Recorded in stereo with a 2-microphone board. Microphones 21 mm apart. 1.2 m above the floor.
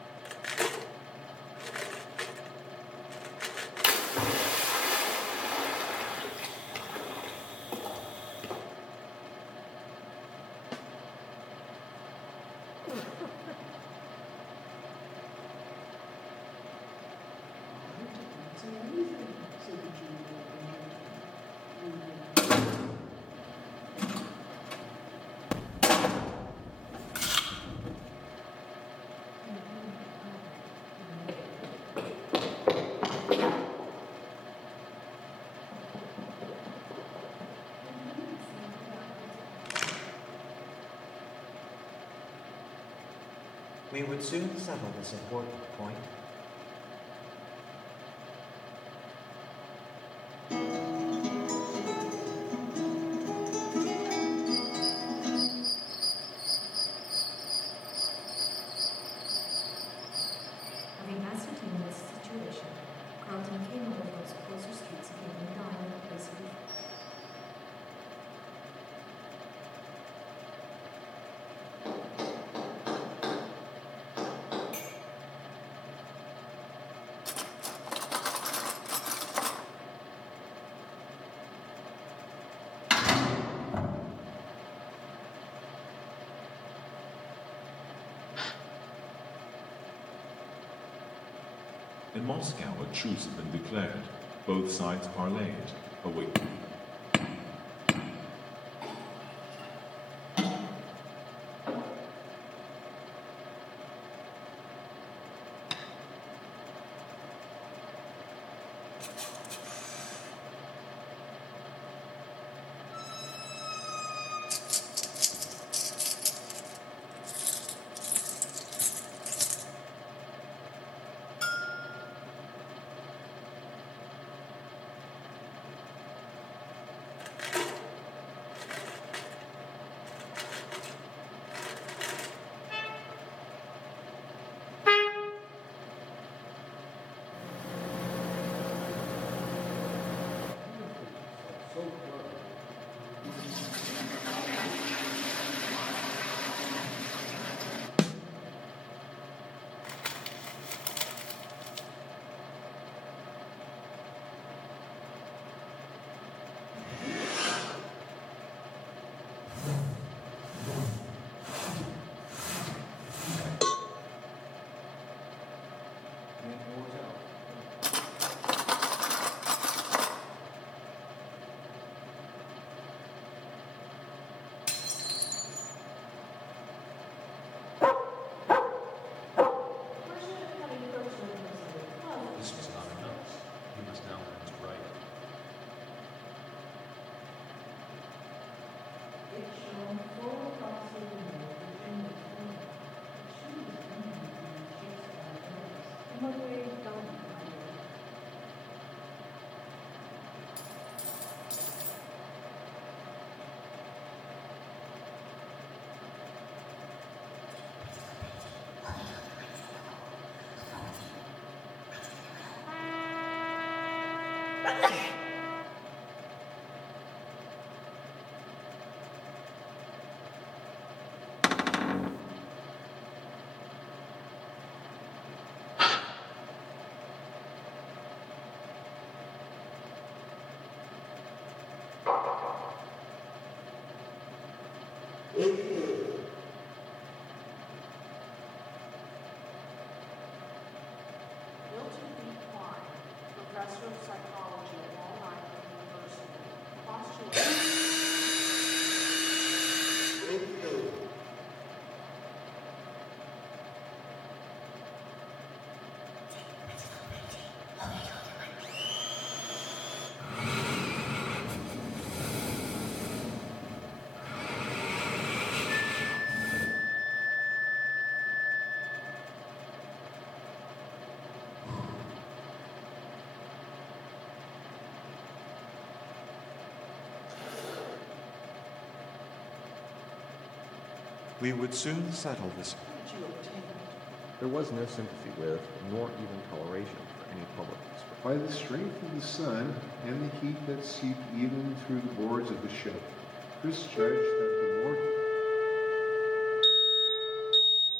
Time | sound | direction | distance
0.2 | cutlery clinking | 20° left (ahead or behind) | 0.6 m
3.8 | a splash | 70° right (ahead or behind) | 2 m
10.7 | a snare drum | 15° right (ahead or behind) | 0.6 m
12.8 | a giggle | 50° left (ahead or behind) | 1.2 m
17.6 | a woman speaking | 55° right (ahead or behind) | 3 m
22.4 | a door slam | 55° left (ahead or behind) | 1.8 m
27.1 | chewing | 20° right (ahead or behind) | 1.7 m
29.4 | a woman speaking | 75° right (ahead or behind) | 5.5 m
31.3 | running footsteps | 25° right (ahead or behind) | 4 m
35.7 | footsteps | 65° right (ahead or behind) | 5.5 m
37.8 | a woman speaking | 50° right (ahead or behind) | 8 m
39.6 | a crack | 10° right (ahead or behind) | 4 m
43.9 | a man speaking | 65° left (ahead or behind) | 2.0 m
50.5 | a guitar | 60° right (ahead or behind) | 2 m
54.5 | a bird | 10° right (ahead or behind) | 2.5 m
61.0 | a woman speaking | 15° right (ahead or behind) | 5.5 m
66.7 | a bell | 75° right (ahead or behind) | 8.5 m
71.8 | a thud | 80° right | 6 m
74.7 | a clink | 60° right (ahead or behind) | 8 m
77.2 | cutlery clinking | centre (ahead or behind) | 0.9 m
82.9 | a door slam | 40° right (ahead or behind) | 4.5 m
88.3 | a gasp | 25° left (ahead or behind) | 0.7 m
92.1 | a man speaking | 75° right (ahead or behind) | 1.5 m
96.3 | hammering | 35° right (ahead or behind) | 1.1 m
98.8 | a clink | 60° right (ahead or behind) | 6.5 m
105.7 | tapping | 35° right (ahead or behind) | 1.7 m
109.0 | a camera shutter | 30° left (ahead or behind) | 2.5 m
112.9 | a squeak | 25° right (ahead or behind) | 6 m
114.5 | a dropped coin | centre (ahead or behind) | 0.9 m
121.4 | a bell | 50° left (ahead or behind) | 1.9 m
127.2 | cutlery clinking | 5° right (ahead or behind) | 1.1 m
132.7 | a trumpet | centre (ahead or behind) | 2.5 m
134.9 | a trumpet | 65° left (ahead or behind) | 0.5 m
137.3 | a rattle | 80° left | 0.7 m
140.6 | a man speaking | 50° right (ahead or behind) | 3 m
143.2 | a toilet flushing | 65° left (ahead or behind) | 0.5 m
148.0 | a snare drum | 20° right (ahead or behind) | 0.6 m
149.8 | crumpling | 55° left (ahead or behind) | 1.4 m
156.7 | a zipper | 65° right (ahead or behind) | 7.5 m
159.5 | a whoosh | 35° right (ahead or behind) | 5 m
163.6 | a cowbell | 20° left (ahead or behind) | 0.6 m
166.4 | a man speaking | 10° right (ahead or behind) | 2 m
167.8 | cutlery clinking | 40° right (ahead or behind) | 0.8 m
174.7 | dishes clattering | 45° right (ahead or behind) | 1.3 m
177.8 | a dog barking | 55° left (ahead or behind) | 0.9 m
180.0 | a woman speaking | 80° right | 4.5 m
182.4 | a man speaking | 20° right (ahead or behind) | 4 m
189.3 | a woman speaking | 70° right (ahead or behind) | 5 m
196.1 | a woman speaking | 75° right (ahead or behind) | 3.5 m
200.6 | a dropped coin | 40° right (ahead or behind) | 2 m
207.5 | whispering | 50° right (ahead or behind) | 9 m
212.7 | a trumpet | 5° right (ahead or behind) | 2 m
214.6 | a sneeze | 5° right (ahead or behind) | 1.4 m
221.4 | a cupboard door | 15° right (ahead or behind) | 0.6 m
225.8 | a gasp | 30° right (ahead or behind) | 1.1 m
232.1 | tapping | 80° right | 7.5 m
235.3 | a blender | 85° right | 9.5 m
241.7 | a woman speaking | 60° right (ahead or behind) | 4 m
247.3 | a drill | 65° right (ahead or behind) | 5 m
250.2 | a blender | 60° left (ahead or behind) | 1.4 m
256.3 | whispering | 90° right | 4.5 m
258.6 | a blender | 65° right (ahead or behind) | 1.6 m
260.2 | breathing | 20° right (ahead or behind) | 4 m
265.7 | a flute | 70° right (ahead or behind) | 3 m
271.4 | breathing | 25° right (ahead or behind) | 4.5 m
277.3 | a zipper | 5° left (ahead or behind) | 1.8 m
281.4 | a man speaking | 5° right (ahead or behind) | 0.9 m
282.9 | a woman speaking | 85° right | 3.5 m
284.4 | a man speaking | 5° left (ahead or behind) | 0.7 m
288.2 | a man speaking | 70° left (ahead or behind) | 1.3 m
294.0 | a flute | 30° right (ahead or behind) | 0.7 m
296.6 | a fire alarm | 5° right (ahead or behind) | 1.7 m